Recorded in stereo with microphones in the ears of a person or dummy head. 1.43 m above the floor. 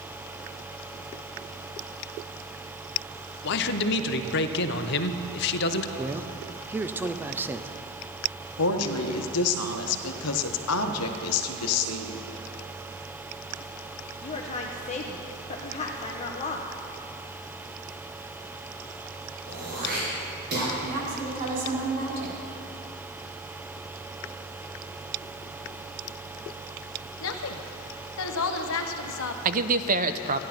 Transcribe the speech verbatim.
Why should Dimitri break in on him if she doesn't? Well, here's twenty-five cents. Forgery is dishonest because its object is to deceive. You are trying to save me, but perhaps I'm not lost. Perhaps you will tell us something about it. Nothing. That is all that is asked of the sovereign. I give the affair its proper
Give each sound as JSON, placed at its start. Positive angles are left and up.
{"t": 3.4, "sound": "a man speaking", "side_deg": 55, "distance_m": 0.8}
{"t": 6.0, "sound": "a man speaking", "side_deg": -15, "distance_m": 0.6}
{"t": 8.6, "sound": "a woman speaking", "side_deg": 85, "distance_m": 1.1}
{"t": 14.2, "sound": "a woman speaking", "side_deg": 35, "distance_m": 0.9}
{"t": 19.5, "sound": "throat clearing", "side_deg": -55, "distance_m": 6.0}
{"t": 20.9, "sound": "a woman speaking", "side_deg": -40, "distance_m": 3.5}
{"t": 27.2, "sound": "a woman speaking", "side_deg": 70, "distance_m": 1.0}
{"t": 29.4, "sound": "a man speaking", "side_deg": -45, "distance_m": 0.6}